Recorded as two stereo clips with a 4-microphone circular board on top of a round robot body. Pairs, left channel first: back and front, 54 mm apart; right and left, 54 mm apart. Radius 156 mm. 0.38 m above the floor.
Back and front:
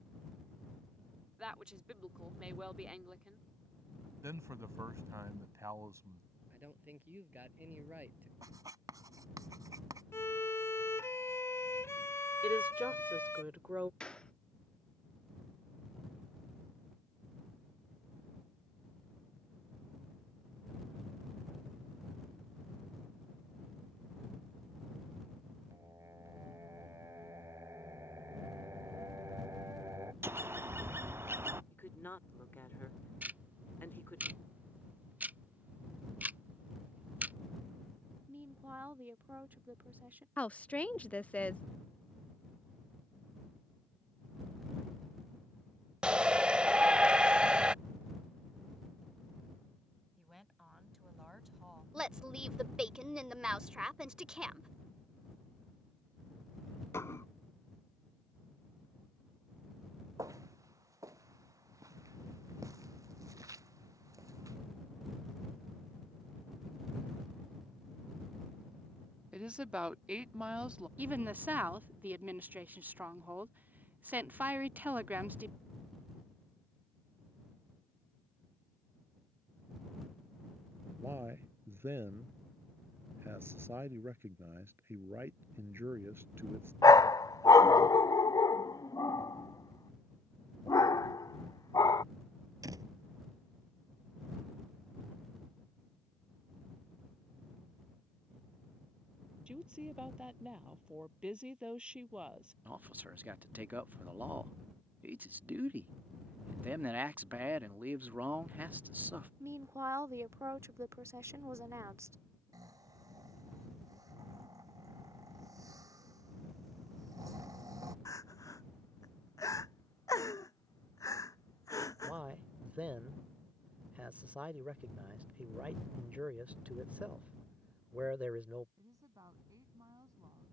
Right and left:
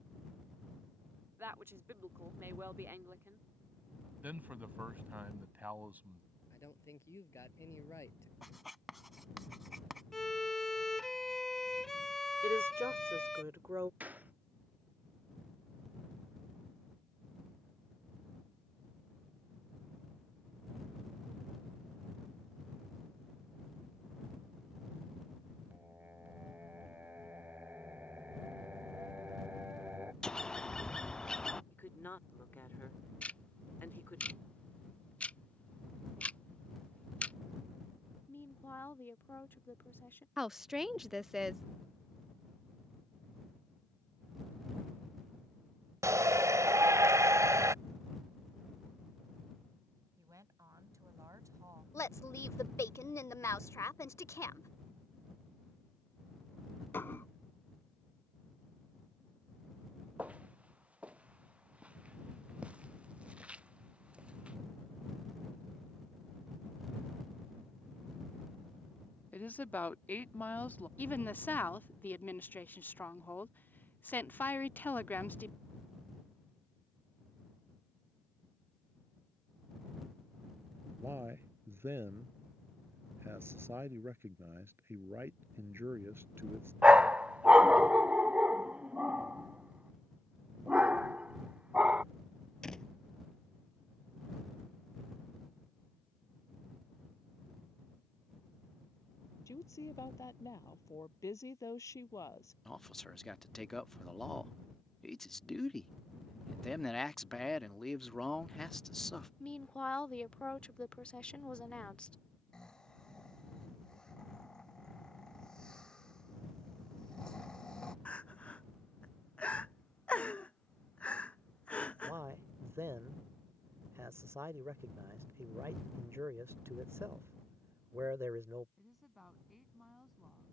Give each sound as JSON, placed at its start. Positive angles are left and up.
{"t": 1.4, "sound": "a woman speaking", "azimuth_deg": 70}
{"t": 4.2, "sound": "a man speaking", "azimuth_deg": 35}
{"t": 6.5, "sound": "a man speaking", "azimuth_deg": -60}
{"t": 8.4, "sound": "writing", "azimuth_deg": 5}
{"t": 10.1, "sound": "a violin", "azimuth_deg": -170}
{"t": 12.4, "sound": "a woman speaking", "azimuth_deg": 60}
{"t": 14.0, "sound": "a gunshot", "azimuth_deg": 120}
{"t": 25.7, "sound": "singing", "azimuth_deg": 35}
{"t": 30.2, "sound": "a bird", "azimuth_deg": -15}
{"t": 31.7, "sound": "a woman speaking", "azimuth_deg": -135}
{"t": 33.2, "sound": "ticking", "azimuth_deg": -40}
{"t": 38.3, "sound": "a woman speaking", "azimuth_deg": -50}
{"t": 40.4, "sound": "a woman speaking", "azimuth_deg": 165}
{"t": 46.0, "sound": "a shout", "azimuth_deg": 70}
{"t": 50.2, "sound": "a woman speaking", "azimuth_deg": 85}
{"t": 51.9, "sound": "a woman speaking", "azimuth_deg": -75}
{"t": 56.9, "sound": "dishes clattering", "azimuth_deg": -140}
{"t": 60.2, "sound": "footsteps", "azimuth_deg": 25}
{"t": 69.3, "sound": "a woman speaking", "azimuth_deg": -60}
{"t": 71.0, "sound": "a woman speaking", "azimuth_deg": -50}
{"t": 81.0, "sound": "a man speaking", "azimuth_deg": 50}
{"t": 86.8, "sound": "a dog barking", "azimuth_deg": 160}
{"t": 92.6, "sound": "a door slam", "azimuth_deg": -10}
{"t": 99.5, "sound": "a woman speaking", "azimuth_deg": -75}
{"t": 102.7, "sound": "a man speaking", "azimuth_deg": -10}
{"t": 109.4, "sound": "a woman speaking", "azimuth_deg": -20}
{"t": 112.5, "sound": "snoring", "azimuth_deg": -10}
{"t": 118.0, "sound": "crying", "azimuth_deg": -155}
{"t": 122.0, "sound": "a man speaking", "azimuth_deg": 65}
{"t": 128.8, "sound": "a woman speaking", "azimuth_deg": 5}